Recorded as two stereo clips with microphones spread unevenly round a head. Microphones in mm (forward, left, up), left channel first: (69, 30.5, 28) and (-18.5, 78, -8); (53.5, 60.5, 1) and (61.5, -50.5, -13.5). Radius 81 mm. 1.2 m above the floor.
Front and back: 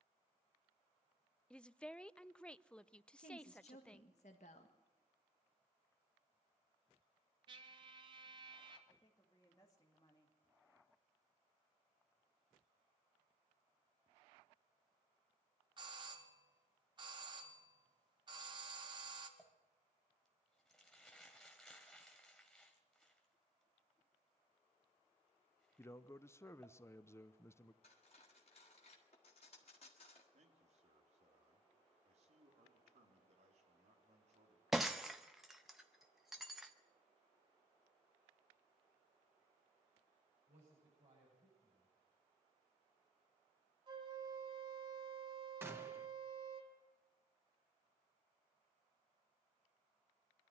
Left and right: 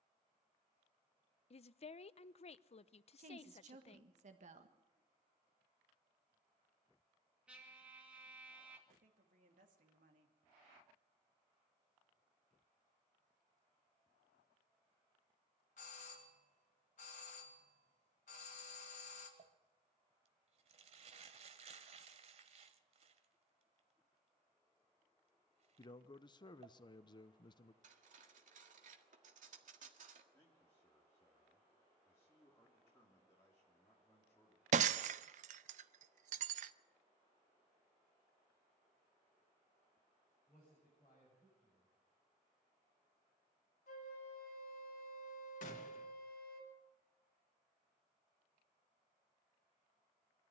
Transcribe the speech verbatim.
It is very ungrateful of you to James say such choking, a thing, said Belle. Think of reinvesting the money. You don't go to service, I observe, Mister Mc... Thank you, sir, said I. I see you are determined that I shall not run short of... Was it the cry of Hoopman?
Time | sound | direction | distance
1.5 | a woman speaking | 60° left | 0.6 m
3.2 | a woman speaking | 80° right | 1.6 m
7.5 | a trumpet | 170° right | 1.7 m
8.9 | a woman speaking | 100° right | 2.5 m
15.8 | a doorbell | 135° left | 2.5 m
19.4 | crumpling | 90° right | 1.3 m
25.8 | a man speaking | 50° left | 0.7 m
27.8 | cutlery clinking | 75° right | 1.7 m
30.3 | a man speaking | 170° left | 3 m
34.7 | breaking glass | 110° right | 0.5 m
40.5 | a man speaking | 170° left | 8 m
43.9 | a flute | 115° left | 5 m
45.6 | a gunshot | 90° left | 1.8 m